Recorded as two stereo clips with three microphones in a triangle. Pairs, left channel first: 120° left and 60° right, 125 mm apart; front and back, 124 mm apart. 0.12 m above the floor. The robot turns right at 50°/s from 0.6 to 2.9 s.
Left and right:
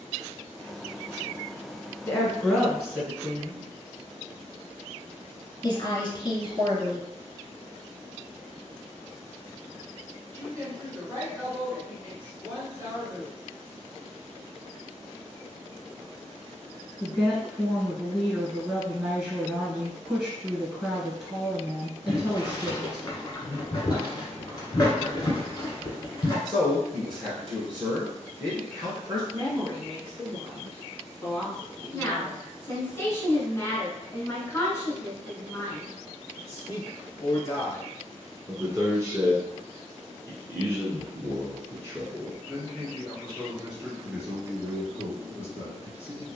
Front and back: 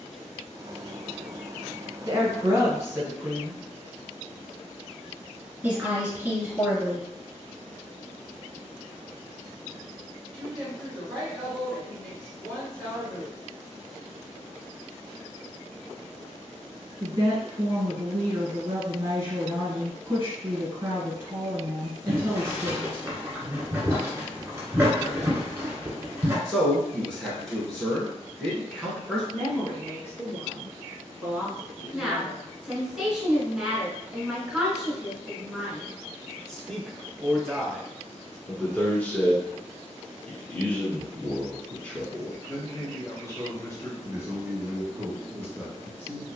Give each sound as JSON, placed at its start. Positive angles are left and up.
{"t": 2.1, "sound": "a woman speaking", "azimuth_deg": 180, "distance_m": 1.2}
{"t": 5.6, "sound": "a woman speaking", "azimuth_deg": 110, "distance_m": 1.8}
{"t": 10.3, "sound": "a woman speaking", "azimuth_deg": -60, "distance_m": 1.7}
{"t": 17.0, "sound": "a woman speaking", "azimuth_deg": -125, "distance_m": 1.4}
{"t": 22.1, "sound": "boiling", "azimuth_deg": 125, "distance_m": 1.2}
{"t": 26.4, "sound": "a man speaking", "azimuth_deg": -85, "distance_m": 1.6}
{"t": 29.3, "sound": "a woman speaking", "azimuth_deg": -50, "distance_m": 1.7}
{"t": 31.9, "sound": "a woman speaking", "azimuth_deg": 105, "distance_m": 1.2}
{"t": 36.5, "sound": "a man speaking", "azimuth_deg": 85, "distance_m": 1.3}
{"t": 38.5, "sound": "a man speaking", "azimuth_deg": -60, "distance_m": 1.1}
{"t": 42.5, "sound": "a man speaking", "azimuth_deg": 10, "distance_m": 1.4}
{"t": 44.0, "sound": "a man speaking", "azimuth_deg": -115, "distance_m": 2.0}